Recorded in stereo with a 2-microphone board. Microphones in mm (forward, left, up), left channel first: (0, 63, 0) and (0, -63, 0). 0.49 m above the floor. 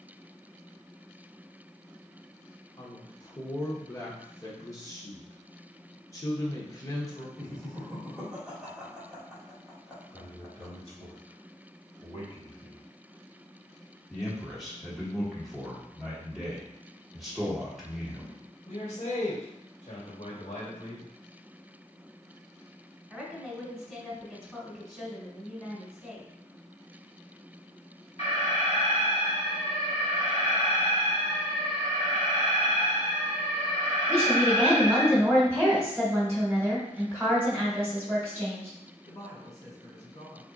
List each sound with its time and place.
2.8 s a woman speaking: 25° left (ahead or behind), 0.9 m
7.4 s laughter: 5° right (ahead or behind), 1.4 m
10.1 s a man speaking: 50° left (ahead or behind), 2 m
14.1 s a man speaking: centre (ahead or behind), 1.2 m
18.7 s a man speaking: 55° left (ahead or behind), 2 m
23.1 s a woman speaking: centre (ahead or behind), 1.4 m
28.2 s an alarm: 50° left (ahead or behind), 1.3 m
34.1 s a woman speaking: 5° right (ahead or behind), 1.4 m
39.1 s a woman speaking: 60° left (ahead or behind), 2 m